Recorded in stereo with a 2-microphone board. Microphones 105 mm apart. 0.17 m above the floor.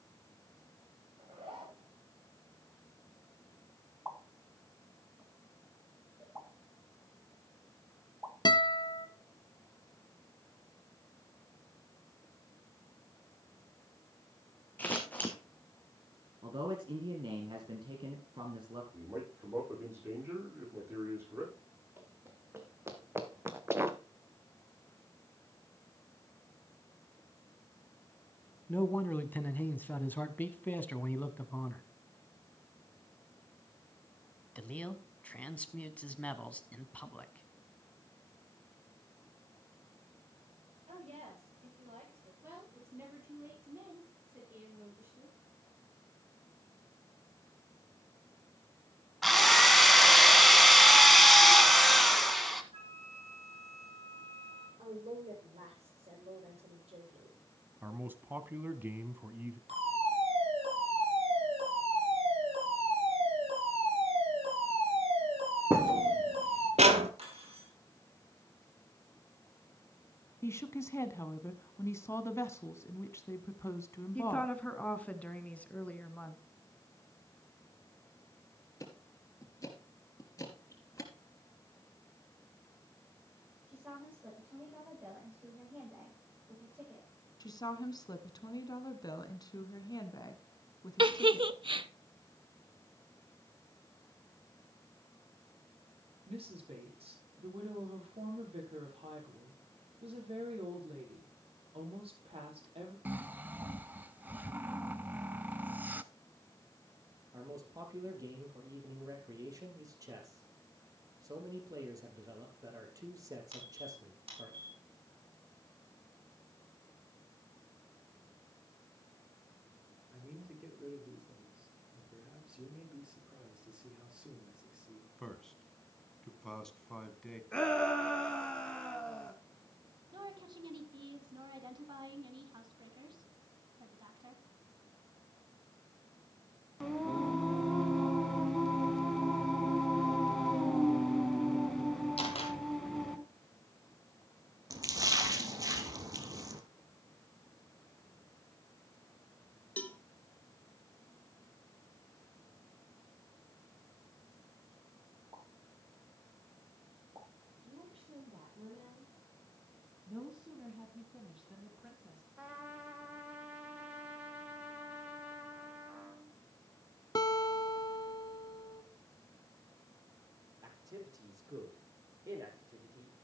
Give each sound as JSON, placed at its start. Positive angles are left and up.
{"t": 1.2, "sound": "a zipper", "side_deg": -55, "distance_m": 6.0}
{"t": 4.0, "sound": "a pop", "side_deg": -15, "distance_m": 2.0}
{"t": 8.4, "sound": "a guitar", "side_deg": 45, "distance_m": 0.9}
{"t": 14.8, "sound": "scissors", "side_deg": 15, "distance_m": 2.5}
{"t": 16.4, "sound": "a man speaking", "side_deg": -50, "distance_m": 2.0}
{"t": 18.9, "sound": "a man speaking", "side_deg": -25, "distance_m": 7.0}
{"t": 22.0, "sound": "running footsteps", "side_deg": -25, "distance_m": 3.5}
{"t": 28.7, "sound": "a man speaking", "side_deg": 20, "distance_m": 1.0}
{"t": 34.5, "sound": "a man speaking", "side_deg": 15, "distance_m": 1.0}
{"t": 40.9, "sound": "a woman speaking", "side_deg": -75, "distance_m": 10.0}
{"t": 42.4, "sound": "a woman speaking", "side_deg": -20, "distance_m": 5.0}
{"t": 49.2, "sound": "a drill", "side_deg": 0, "distance_m": 1.7}
{"t": 52.7, "sound": "a flute", "side_deg": -75, "distance_m": 9.0}
{"t": 54.8, "sound": "a woman speaking", "side_deg": -75, "distance_m": 7.0}
{"t": 57.8, "sound": "a man speaking", "side_deg": -20, "distance_m": 1.0}
{"t": 59.7, "sound": "a fire alarm", "side_deg": -75, "distance_m": 8.5}
{"t": 65.7, "sound": "footsteps", "side_deg": -20, "distance_m": 0.5}
{"t": 67.2, "sound": "cutlery clinking", "side_deg": -70, "distance_m": 4.5}
{"t": 70.4, "sound": "a woman speaking", "side_deg": 25, "distance_m": 1.2}
{"t": 74.2, "sound": "a woman speaking", "side_deg": 15, "distance_m": 1.3}
{"t": 78.8, "sound": "ticking", "side_deg": 30, "distance_m": 3.0}
{"t": 83.7, "sound": "a woman speaking", "side_deg": -15, "distance_m": 8.5}
{"t": 87.4, "sound": "a woman speaking", "side_deg": 40, "distance_m": 1.6}
{"t": 91.0, "sound": "a giggle", "side_deg": -50, "distance_m": 0.6}
{"t": 96.3, "sound": "a woman speaking", "side_deg": -65, "distance_m": 5.5}
{"t": 103.0, "sound": "snoring", "side_deg": -15, "distance_m": 0.6}
{"t": 107.3, "sound": "a man speaking", "side_deg": -35, "distance_m": 4.0}
{"t": 113.5, "sound": "a squeak", "side_deg": -65, "distance_m": 5.5}
{"t": 120.1, "sound": "a man speaking", "side_deg": -10, "distance_m": 4.0}
{"t": 125.2, "sound": "a man speaking", "side_deg": 5, "distance_m": 1.5}
{"t": 127.5, "sound": "a shout", "side_deg": 10, "distance_m": 1.4}
{"t": 130.1, "sound": "a woman speaking", "side_deg": -45, "distance_m": 2.0}
{"t": 136.8, "sound": "singing", "side_deg": 5, "distance_m": 1.7}
{"t": 142.2, "sound": "a camera shutter", "side_deg": 70, "distance_m": 2.5}
{"t": 144.7, "sound": "a splash", "side_deg": -35, "distance_m": 1.6}
{"t": 149.8, "sound": "a cowbell", "side_deg": 15, "distance_m": 0.6}
{"t": 155.3, "sound": "a pop", "side_deg": -45, "distance_m": 5.0}
{"t": 157.6, "sound": "a woman speaking", "side_deg": -60, "distance_m": 5.5}
{"t": 160.1, "sound": "a woman speaking", "side_deg": -10, "distance_m": 2.0}
{"t": 162.4, "sound": "a trumpet", "side_deg": -15, "distance_m": 2.0}
{"t": 167.2, "sound": "a guitar", "side_deg": 35, "distance_m": 0.7}
{"t": 170.6, "sound": "a man speaking", "side_deg": -35, "distance_m": 5.0}